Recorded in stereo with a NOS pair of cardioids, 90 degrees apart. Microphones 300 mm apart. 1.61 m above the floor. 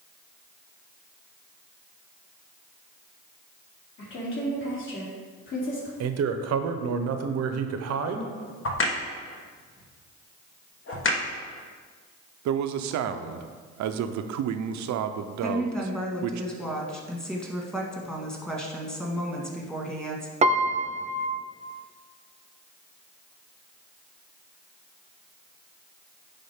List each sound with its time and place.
4.0 s a woman speaking: 40° left, 3 m
6.0 s a man speaking: 60° right, 0.8 m
8.7 s a crack: 40° left, 1.5 m
12.4 s a man speaking: 70° right, 0.6 m
15.4 s a woman speaking: straight ahead, 1.8 m
20.4 s a piano: 20° right, 0.8 m